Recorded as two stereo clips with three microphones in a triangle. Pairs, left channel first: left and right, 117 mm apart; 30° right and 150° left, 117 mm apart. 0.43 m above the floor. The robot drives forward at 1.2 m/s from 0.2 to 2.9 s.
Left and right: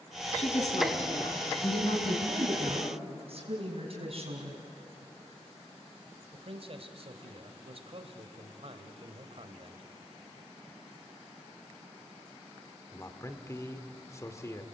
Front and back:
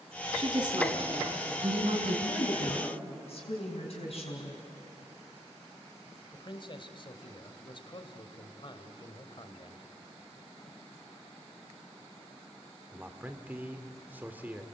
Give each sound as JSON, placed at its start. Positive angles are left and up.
{"t": 0.3, "sound": "a woman speaking", "azimuth_deg": 95, "distance_m": 4.5}
{"t": 2.3, "sound": "a woman speaking", "azimuth_deg": -50, "distance_m": 4.5}
{"t": 6.3, "sound": "a man speaking", "azimuth_deg": -65, "distance_m": 2.0}
{"t": 12.9, "sound": "a man speaking", "azimuth_deg": 100, "distance_m": 1.5}